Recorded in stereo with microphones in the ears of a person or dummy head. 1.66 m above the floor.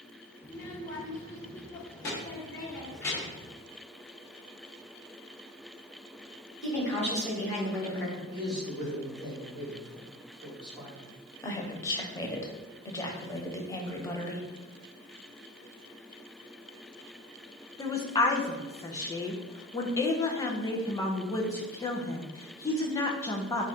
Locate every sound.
0.4 s a child speaking: 10° left (ahead or behind), 1.0 m
6.6 s a woman speaking: 5° left (ahead or behind), 1.7 m
8.2 s a man speaking: 20° right (ahead or behind), 2 m
11.4 s a woman speaking: 20° left (ahead or behind), 0.8 m
17.8 s a woman speaking: 15° left (ahead or behind), 0.6 m